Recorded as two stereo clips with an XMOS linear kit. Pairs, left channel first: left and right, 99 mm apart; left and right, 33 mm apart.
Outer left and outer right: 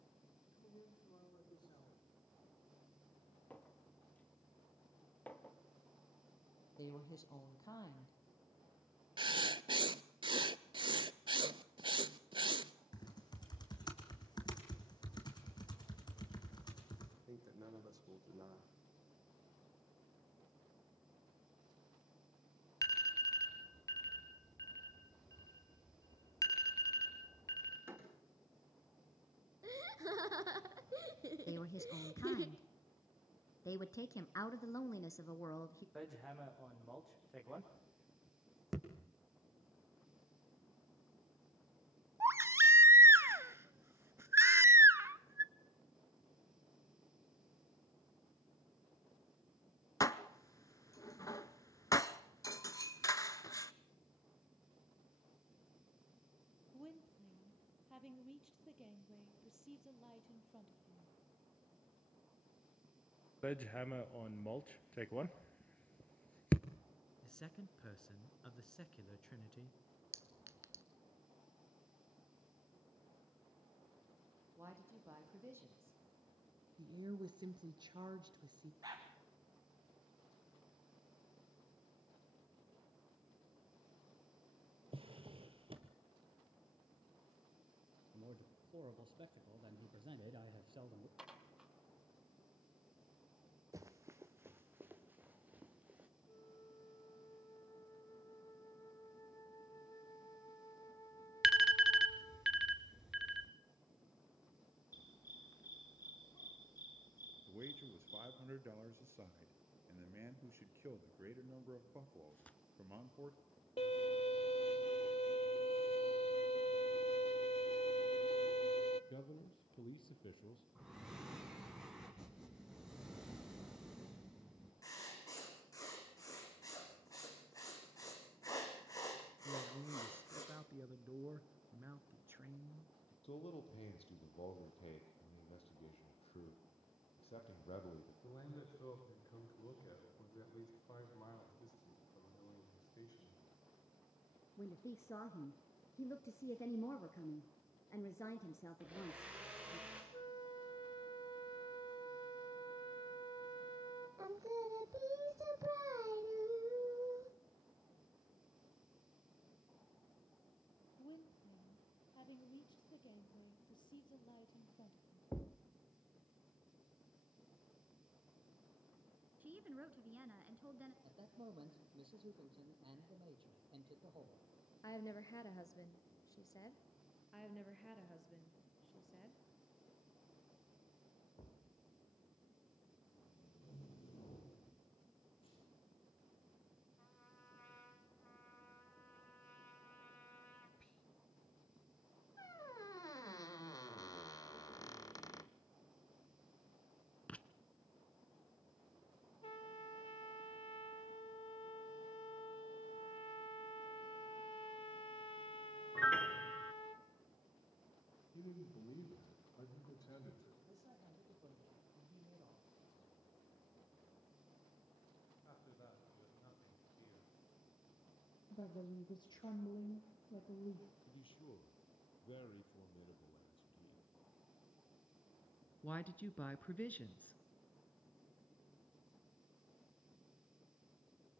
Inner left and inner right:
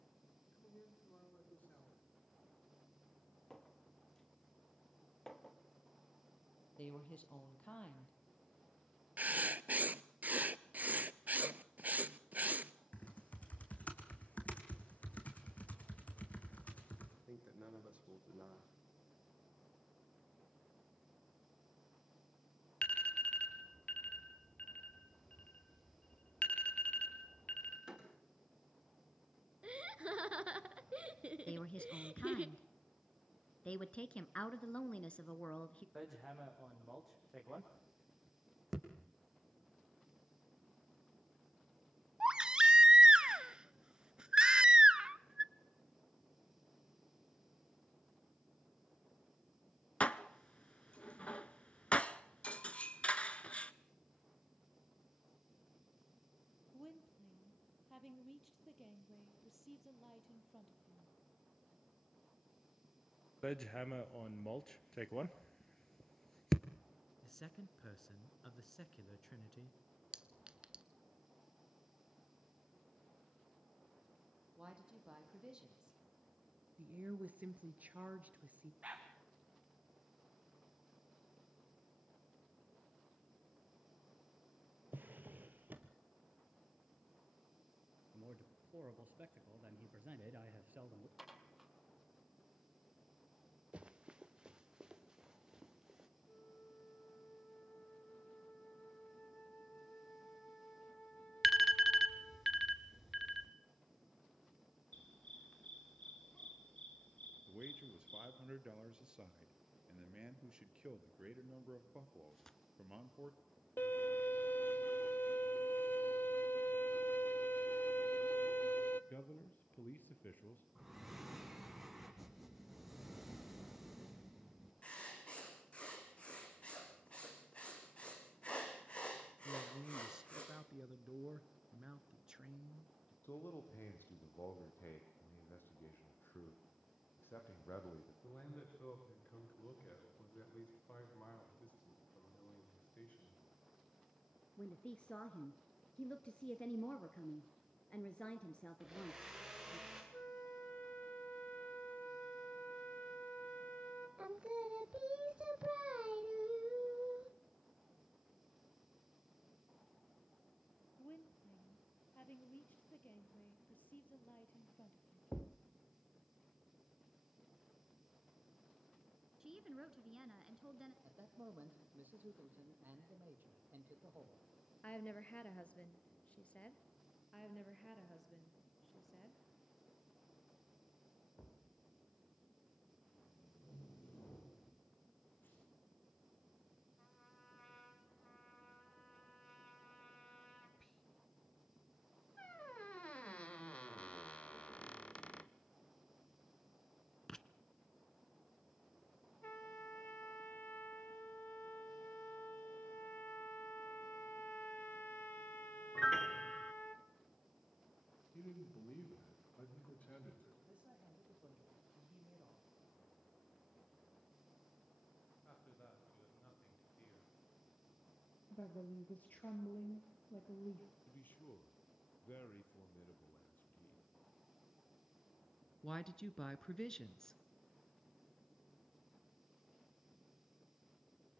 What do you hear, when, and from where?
0.5 s a man speaking: 45° left (ahead or behind), 9 m
3.5 s a clink: 15° left (ahead or behind), 1.7 m
6.8 s a woman speaking: 35° left (ahead or behind), 3.5 m
9.2 s writing: 50° right (ahead or behind), 0.6 m
12.9 s typing on a keyboard: 45° left (ahead or behind), 3 m
17.3 s a man speaking: 35° right (ahead or behind), 5.5 m
22.8 s an alarm: 35° left (ahead or behind), 3.5 m
27.9 s a door slam: 20° right (ahead or behind), 8.5 m
29.6 s laughter: 35° right (ahead or behind), 1.2 m
31.5 s a woman speaking: 30° left (ahead or behind), 1.4 m
36.0 s hammering: centre (ahead or behind), 5.5 m
42.2 s a baby crying: 25° right (ahead or behind), 0.6 m
50.0 s dishes clattering: 35° left (ahead or behind), 0.9 m
56.7 s a woman speaking: 5° right (ahead or behind), 3 m
63.4 s hammering: 15° left (ahead or behind), 1.1 m
67.2 s a man speaking: 5° left (ahead or behind), 1.6 m
70.1 s a clink: 25° right (ahead or behind), 0.9 m
74.6 s a woman speaking: 25° right (ahead or behind), 5.5 m
76.8 s a woman speaking: 45° right (ahead or behind), 2.5 m
78.8 s a dog barking: 40° right (ahead or behind), 4 m
84.9 s a drawer: 60° right (ahead or behind), 1.7 m
88.1 s a man speaking: 50° right (ahead or behind), 2.5 m
91.2 s dishes clattering: 5° right (ahead or behind), 2.5 m
93.7 s running footsteps: 30° right (ahead or behind), 1.5 m; by 96.1 s 15° right (ahead or behind), 3.5 m
96.3 s a flute: 30° left (ahead or behind), 1.7 m
101.4 s an alarm: 5° right (ahead or behind), 1.4 m
104.9 s a dog barking: 40° left (ahead or behind), 9 m
107.5 s a man speaking: 25° right (ahead or behind), 2 m
112.3 s tearing paper: 15° left (ahead or behind), 1.6 m
113.8 s a violin: 75° left (ahead or behind), 0.9 m
119.1 s a man speaking: 55° left (ahead or behind), 2.5 m
120.8 s breathing: 5° right (ahead or behind), 4.5 m
124.8 s writing: 35° left (ahead or behind), 6.5 m
129.4 s a man speaking: 20° right (ahead or behind), 1.3 m
133.2 s a man speaking: 75° left (ahead or behind), 4.5 m
138.2 s a man speaking: 40° left (ahead or behind), 8 m
144.6 s a woman speaking: 30° left (ahead or behind), 1.5 m
148.8 s a blender: 10° right (ahead or behind), 8 m
150.1 s a flute: 45° left (ahead or behind), 2.5 m
154.2 s singing: 30° right (ahead or behind), 0.9 m
161.0 s a woman speaking: 50° left (ahead or behind), 2.5 m
165.3 s a thud: 20° left (ahead or behind), 1.0 m
169.4 s a woman speaking: 15° right (ahead or behind), 1.1 m
171.0 s a man speaking: 55° right (ahead or behind), 5 m
174.8 s a woman speaking: 35° left (ahead or behind), 1.8 m
177.3 s a woman speaking: centre (ahead or behind), 2.5 m
181.4 s a thud: 55° left (ahead or behind), 5.5 m
183.0 s tape being pulled: 60° left (ahead or behind), 10 m
187.0 s a trumpet: 15° left (ahead or behind), 6.5 m
190.8 s whispering: 10° left (ahead or behind), 1.5 m
192.4 s a squeak: 35° left (ahead or behind), 0.8 m
197.3 s writing: 10° left (ahead or behind), 0.9 m
199.4 s a trumpet: 60° left (ahead or behind), 1.5 m
205.9 s a piano: 10° left (ahead or behind), 0.7 m
208.3 s a man speaking: 40° left (ahead or behind), 8 m
210.7 s a woman speaking: 35° right (ahead or behind), 8 m
215.4 s a man speaking: 35° left (ahead or behind), 9 m
218.5 s a woman speaking: 45° left (ahead or behind), 2.5 m
221.1 s a man speaking: 55° left (ahead or behind), 2.5 m
225.8 s a woman speaking: 15° left (ahead or behind), 1.3 m